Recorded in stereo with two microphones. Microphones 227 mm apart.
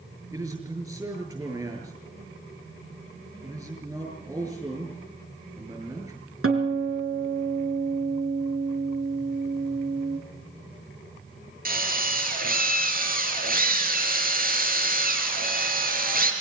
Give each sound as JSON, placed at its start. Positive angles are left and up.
{"t": 0.3, "sound": "a man speaking", "side_deg": -15, "distance_m": 7.0}
{"t": 6.4, "sound": "a guitar", "side_deg": -75, "distance_m": 3.0}
{"t": 11.7, "sound": "a drill", "side_deg": -40, "distance_m": 4.0}